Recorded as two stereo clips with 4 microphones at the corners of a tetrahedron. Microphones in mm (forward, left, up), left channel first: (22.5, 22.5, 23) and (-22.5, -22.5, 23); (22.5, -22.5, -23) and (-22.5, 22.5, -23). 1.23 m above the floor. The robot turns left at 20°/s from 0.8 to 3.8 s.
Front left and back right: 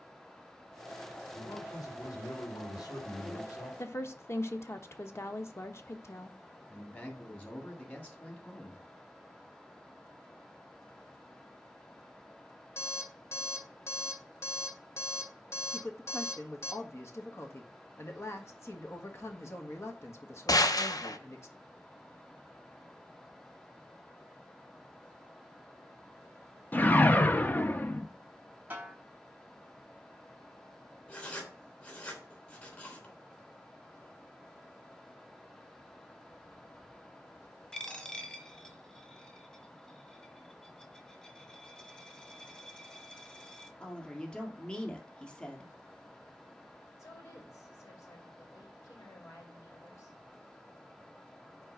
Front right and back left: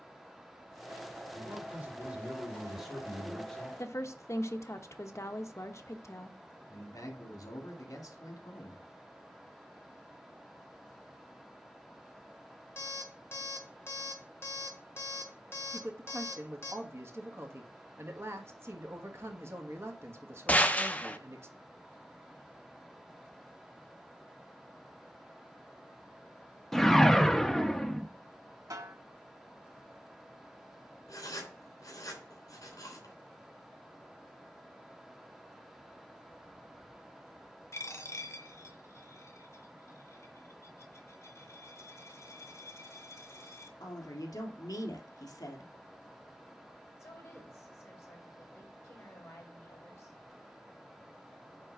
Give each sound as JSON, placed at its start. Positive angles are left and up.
{"t": 1.3, "sound": "a man speaking", "azimuth_deg": 80, "distance_m": 3.0}
{"t": 3.8, "sound": "a woman speaking", "azimuth_deg": 0, "distance_m": 1.0}
{"t": 6.7, "sound": "a man speaking", "azimuth_deg": -15, "distance_m": 2.5}
{"t": 12.8, "sound": "an alarm clock", "azimuth_deg": 5, "distance_m": 1.8}
{"t": 15.7, "sound": "a woman speaking", "azimuth_deg": 90, "distance_m": 1.5}
{"t": 20.5, "sound": "a gunshot", "azimuth_deg": 25, "distance_m": 0.8}
{"t": 26.7, "sound": "a whoosh", "azimuth_deg": 40, "distance_m": 0.6}
{"t": 28.7, "sound": "a snare drum", "azimuth_deg": 160, "distance_m": 3.5}
{"t": 31.1, "sound": "writing", "azimuth_deg": -20, "distance_m": 3.0}
{"t": 37.7, "sound": "a dropped coin", "azimuth_deg": -25, "distance_m": 1.6}
{"t": 43.8, "sound": "a woman speaking", "azimuth_deg": -30, "distance_m": 2.5}
{"t": 47.0, "sound": "a woman speaking", "azimuth_deg": 0, "distance_m": 4.5}